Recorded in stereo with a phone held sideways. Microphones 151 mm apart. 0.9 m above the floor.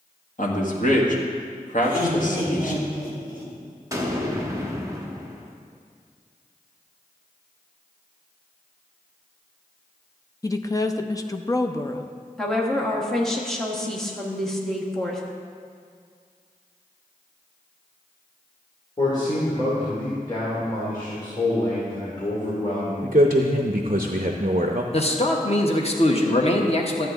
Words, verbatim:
On this bridge crouches the siege. He declares that Mister Broborough. However, our friendship shall cease from this day forth. For it seemed about to leap down upon the ship's whole length and overwhelm. We go to him because we have nowhere else. The stark means of exclusion remain the explanation.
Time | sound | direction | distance
0.4 | a man speaking | 60° left (ahead or behind) | 1.7 m
1.8 | laughter | 30° left (ahead or behind) | 4.5 m
3.9 | an explosion | 20° right (ahead or behind) | 1.1 m
10.4 | a woman speaking | 20° left (ahead or behind) | 0.6 m
12.4 | a woman speaking | 5° left (ahead or behind) | 1.6 m
19.0 | a man speaking | 30° left (ahead or behind) | 2.5 m
23.0 | a man speaking | 50° right (ahead or behind) | 0.7 m
24.9 | a man speaking | 45° left (ahead or behind) | 1.2 m